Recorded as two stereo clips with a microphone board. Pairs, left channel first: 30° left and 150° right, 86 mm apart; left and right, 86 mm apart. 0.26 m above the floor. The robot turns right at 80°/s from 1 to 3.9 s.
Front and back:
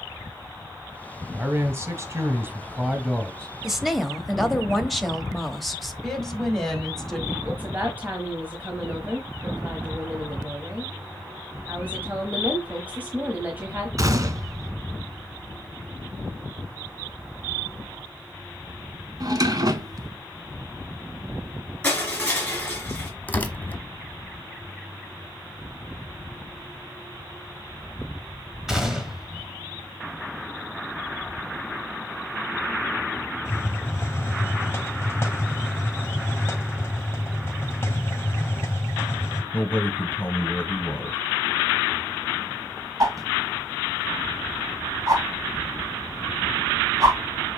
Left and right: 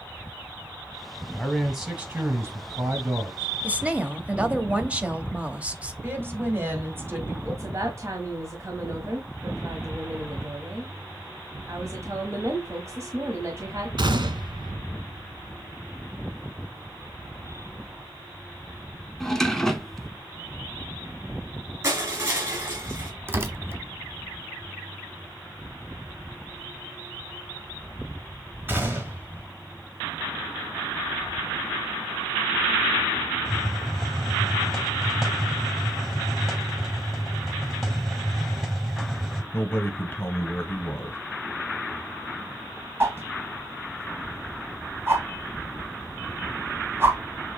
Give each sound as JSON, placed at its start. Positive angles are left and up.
{"t": 1.3, "sound": "a man speaking", "azimuth_deg": 150, "distance_m": 1.5}
{"t": 3.6, "sound": "a woman speaking", "azimuth_deg": -85, "distance_m": 0.9}
{"t": 6.0, "sound": "a woman speaking", "azimuth_deg": -50, "distance_m": 1.7}
{"t": 7.5, "sound": "a woman speaking", "azimuth_deg": -100, "distance_m": 1.2}
{"t": 14.0, "sound": "a gunshot", "azimuth_deg": -105, "distance_m": 0.8}
{"t": 19.2, "sound": "a drawer", "azimuth_deg": 175, "distance_m": 0.9}
{"t": 21.8, "sound": "crushing", "azimuth_deg": -40, "distance_m": 3.5}
{"t": 23.3, "sound": "tearing paper", "azimuth_deg": -35, "distance_m": 1.0}
{"t": 28.7, "sound": "a gunshot", "azimuth_deg": -75, "distance_m": 1.4}
{"t": 33.5, "sound": "a hiss", "azimuth_deg": 0, "distance_m": 1.2}
{"t": 39.5, "sound": "a man speaking", "azimuth_deg": 70, "distance_m": 1.3}
{"t": 43.0, "sound": "a whoosh", "azimuth_deg": -140, "distance_m": 1.7}